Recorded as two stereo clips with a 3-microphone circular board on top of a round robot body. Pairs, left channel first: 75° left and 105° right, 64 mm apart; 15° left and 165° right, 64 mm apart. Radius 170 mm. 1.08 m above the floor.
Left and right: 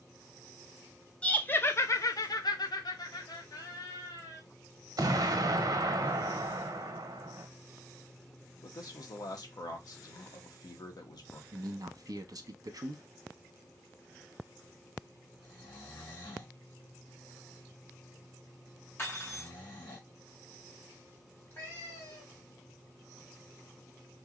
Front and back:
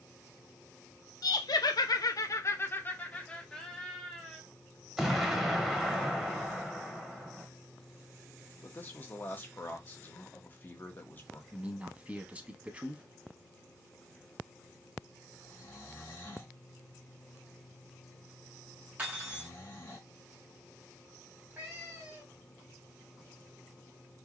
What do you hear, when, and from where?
1.2 s laughter: 5° left, 0.8 m; by 4.4 s 105° left, 1.4 m
5.0 s an explosion: 80° right, 0.6 m
8.6 s a man speaking: 75° left, 1.2 m
11.5 s a man speaking: 95° right, 0.9 m
15.4 s snoring: 75° left, 1.9 m
19.0 s cutlery clinking: 130° left, 1.1 m
21.3 s a cat meowing: 130° left, 1.6 m